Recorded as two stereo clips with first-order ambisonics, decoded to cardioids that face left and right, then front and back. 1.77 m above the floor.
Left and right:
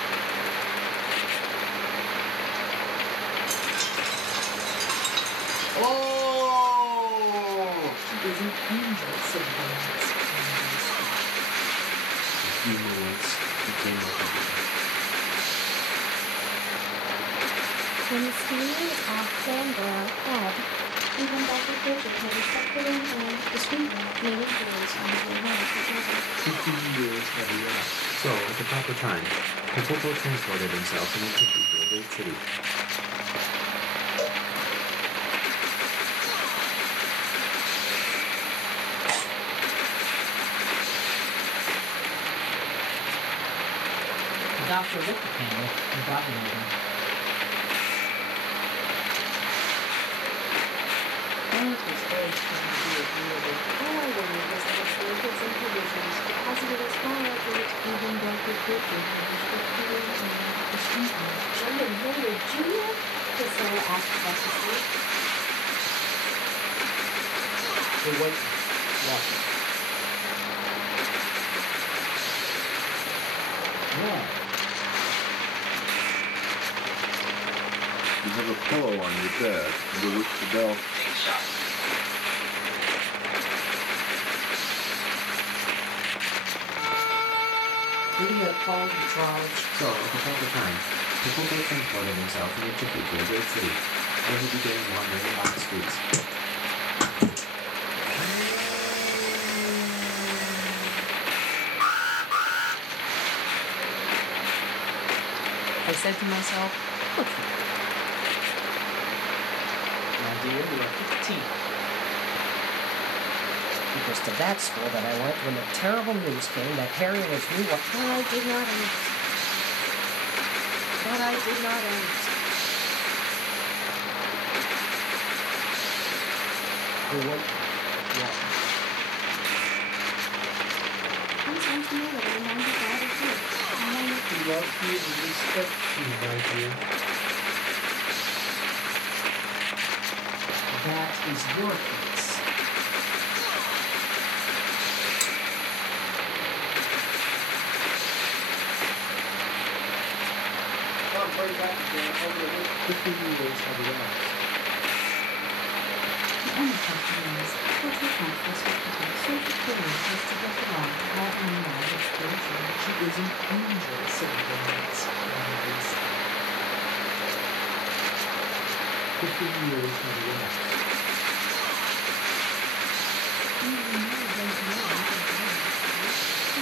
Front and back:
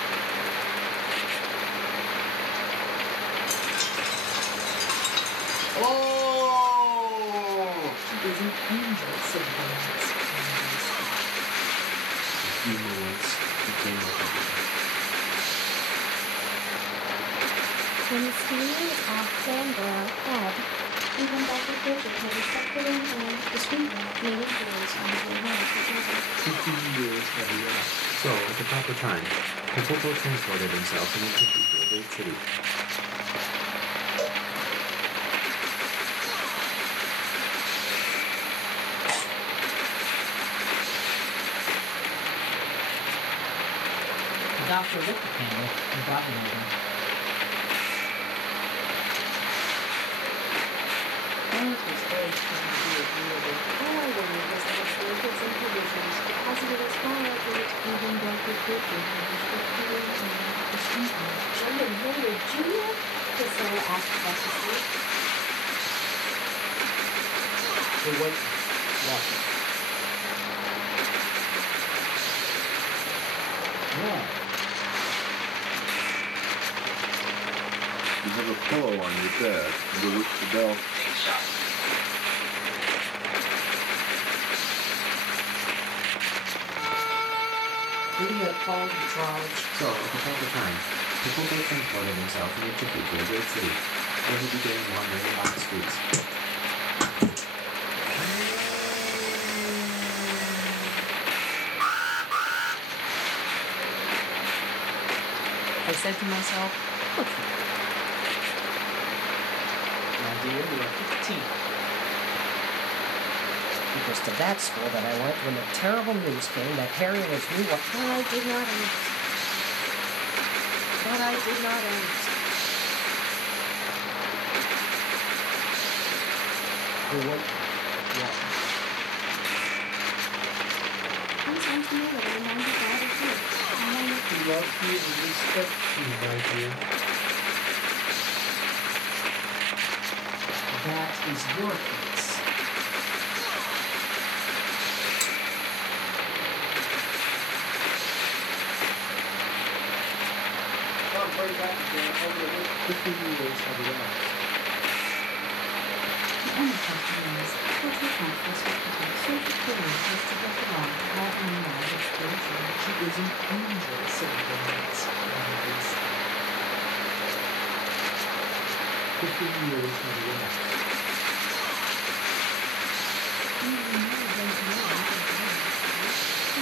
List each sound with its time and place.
3.5 s a chime: 25° right, 1.2 m
5.7 s a shout: 35° left, 3 m
8.0 s a woman speaking: 10° left, 1.9 m
12.4 s a man speaking: 70° left, 1.8 m
18.1 s a woman speaking: 135° right, 0.6 m
21.2 s a woman speaking: 50° left, 3.5 m
26.4 s a man speaking: 75° left, 1.7 m
28.2 s a man speaking: straight behind, 0.7 m
31.4 s an alarm: 35° right, 0.7 m
34.2 s a cowbell: 105° left, 2.5 m
39.1 s tearing paper: 75° right, 0.8 m
44.6 s a man speaking: 15° right, 1.1 m
51.5 s a woman speaking: 75° left, 1.8 m
53.8 s a woman speaking: 170° right, 0.9 m
57.8 s a woman speaking: 105° left, 2 m
61.5 s a woman speaking: 30° left, 2.5 m
68.0 s a man speaking: 85° left, 2.0 m
73.9 s a man speaking: 95° left, 1.8 m
78.2 s a man speaking: 140° left, 0.9 m
80.9 s a man speaking: 75° left, 1.5 m
86.8 s a violin: 100° left, 3 m
88.2 s a woman speaking: 75° left, 2.5 m
89.7 s a man speaking: 155° left, 1.3 m
95.4 s a thud: 105° left, 1.6 m
98.0 s a blender: 60° left, 3.5 m
101.8 s an alarm: 100° left, 1.7 m
105.9 s a woman speaking: 70° left, 0.7 m
110.2 s a man speaking: 75° left, 2 m
113.9 s a man speaking: 140° right, 0.7 m
117.9 s a woman speaking: 85° left, 1.7 m
121.0 s a woman speaking: 25° left, 0.9 m
127.1 s a man speaking: 10° right, 0.7 m
131.5 s a woman speaking: 10° left, 1.0 m
134.3 s a man speaking: 15° right, 2.5 m
140.7 s a man speaking: 90° left, 1.9 m
145.2 s chewing: 90° left, 3 m
151.1 s a man speaking: 45° left, 2.5 m
152.9 s a man speaking: 70° left, 2 m
156.4 s a woman speaking: 145° left, 1.3 m
162.8 s a woman speaking: 65° left, 1.9 m
169.2 s a man speaking: 130° left, 1.3 m
173.6 s a woman speaking: 155° right, 1.3 m